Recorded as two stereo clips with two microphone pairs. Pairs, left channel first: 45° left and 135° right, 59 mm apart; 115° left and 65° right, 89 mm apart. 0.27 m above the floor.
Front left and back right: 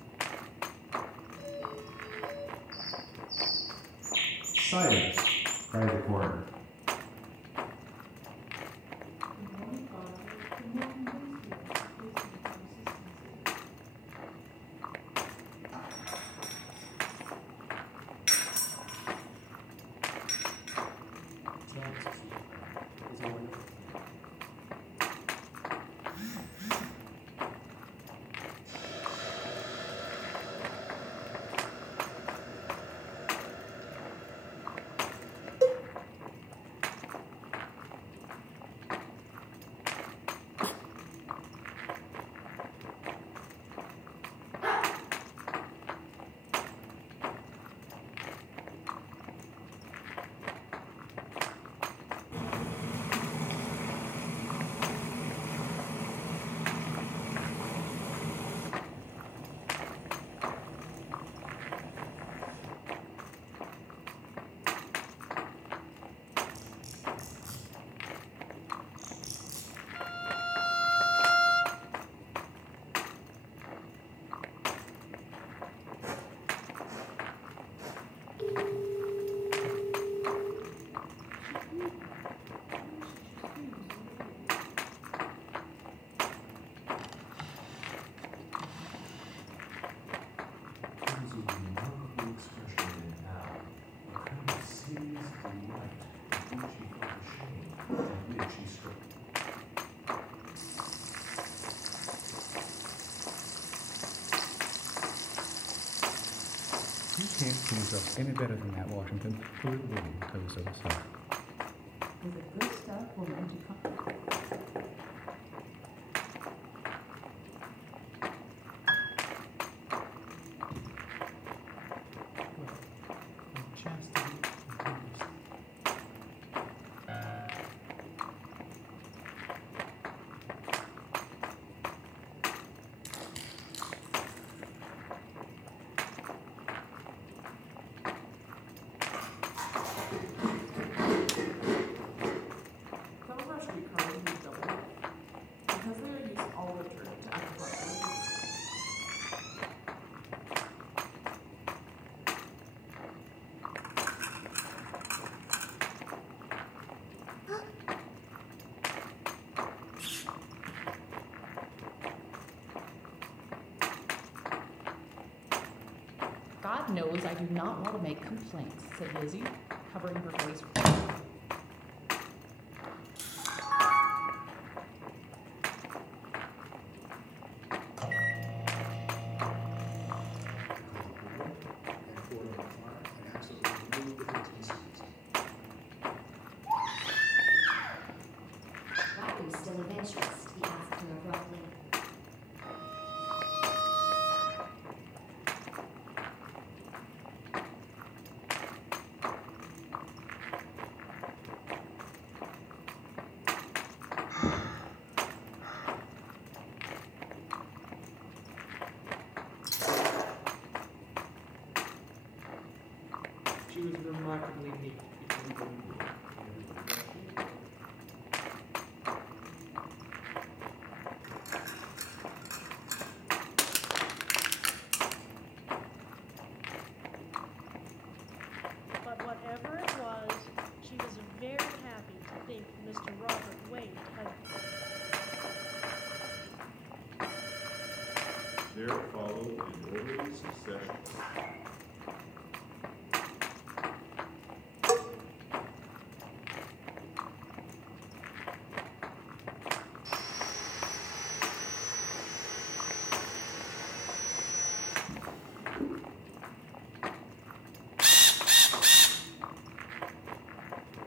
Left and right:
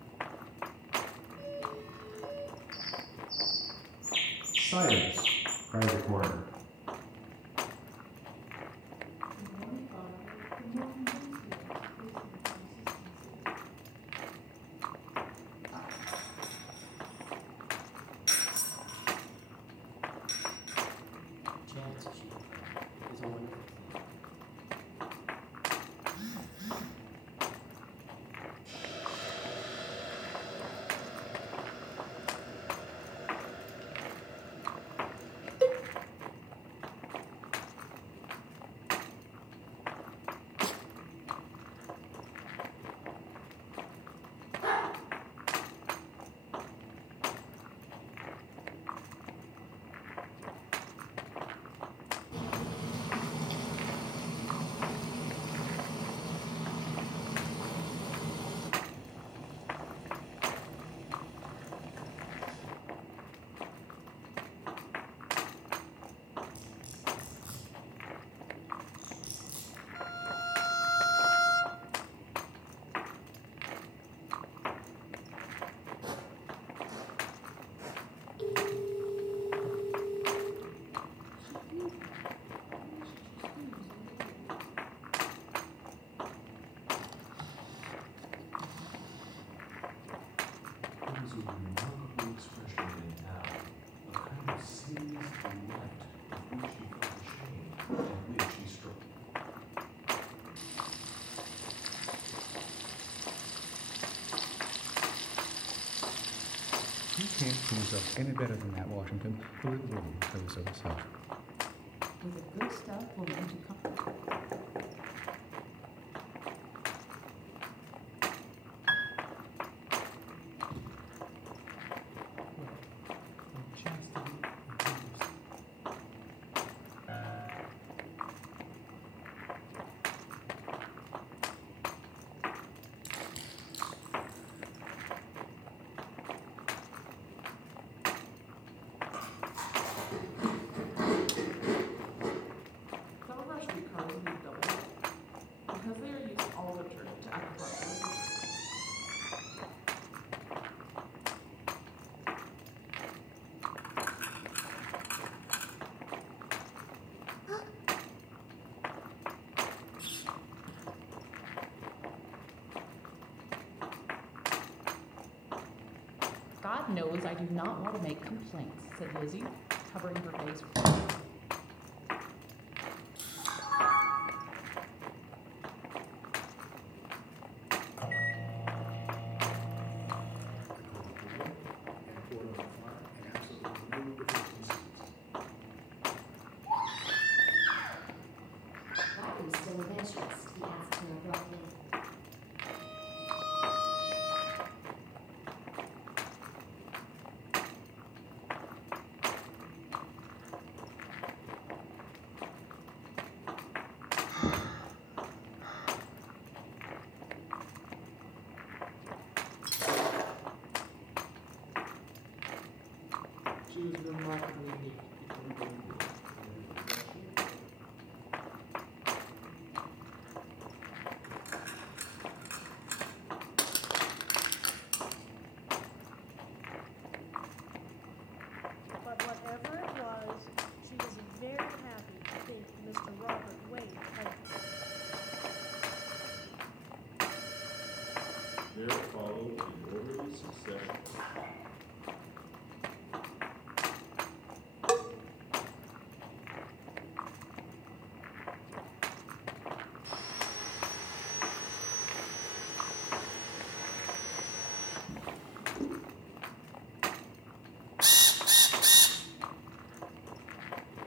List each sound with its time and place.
1.4 s a doorbell: 135° right, 4 m
2.7 s a bird: 165° right, 5 m
4.6 s a man speaking: 115° right, 3 m
9.4 s a woman speaking: 155° left, 9 m
15.7 s a doorbell: 155° left, 7.5 m
21.7 s a man speaking: 70° left, 3.5 m
26.0 s a phone buzzing: 100° right, 3.5 m
28.6 s a hiss: 160° right, 5 m
35.6 s a cowbell: 135° right, 0.6 m
40.6 s a snare drum: 105° left, 0.5 m
44.6 s a dog barking: 160° left, 8 m
52.3 s boiling: 95° left, 3 m
58.8 s boiling: 160° right, 2.0 m
66.5 s cutlery clinking: 140° right, 6 m
70.0 s a violin: 105° left, 0.6 m
76.0 s footsteps: 90° right, 2 m; by 78.0 s 125° right, 2.5 m
78.4 s a phone ringing: 115° left, 3 m
81.3 s a woman speaking: 65° right, 4.5 m
87.0 s a drawer: 55° right, 1.1 m
91.0 s a man speaking: 170° right, 9.5 m
97.9 s a thud: 65° left, 3.5 m
100.6 s frying: 35° left, 0.8 m
107.2 s a man speaking: 5° left, 1.1 m
112.2 s a woman speaking: 155° right, 2.5 m
113.8 s knocking: 110° right, 1.0 m
118.9 s a piano: 120° right, 0.8 m
120.7 s a thud: 75° right, 3 m
122.6 s a man speaking: 65° left, 1.5 m
127.1 s a piano: 165° left, 1.6 m
133.1 s crushing: 130° left, 5.5 m
139.1 s chewing: 170° left, 8 m
141.3 s a snare drum: 40° right, 0.9 m
143.3 s a woman speaking: 175° right, 2.5 m
147.6 s a squeak: 160° right, 8 m
153.8 s a dropped coin: 175° right, 0.7 m
157.5 s a gasp: 65° left, 0.7 m
160.0 s a squeak: 135° left, 0.7 m
166.6 s a woman speaking: 175° left, 1.1 m
170.8 s a door slam: 55° right, 1.3 m
172.8 s a camera shutter: 135° left, 4.5 m
178.0 s a microwave: 160° left, 0.7 m
180.8 s a man speaking: 45° left, 4 m
186.7 s a baby crying: 120° left, 3.5 m
189.2 s a woman speaking: 155° left, 7.5 m
192.6 s a violin: 145° right, 2.5 m
204.3 s breathing: 70° left, 1.7 m
209.6 s breaking glass: 50° left, 2.5 m
213.7 s a woman speaking: 80° right, 4 m
215.3 s a man speaking: 105° left, 2 m
216.9 s a camera shutter: 175° right, 0.5 m
221.2 s a dropped coin: 125° right, 1.8 m
223.6 s crushing: 140° left, 1.0 m
229.1 s a woman speaking: 100° left, 1.0 m
234.4 s a ringtone: straight behind, 5 m
238.7 s a man speaking: 115° left, 4 m
241.1 s a splash: 170° right, 7 m
244.9 s a bell: 140° right, 0.5 m
250.1 s sawing: 130° right, 3.5 m
255.1 s a drawer: 150° right, 5.5 m
258.0 s a drill: 65° right, 1.3 m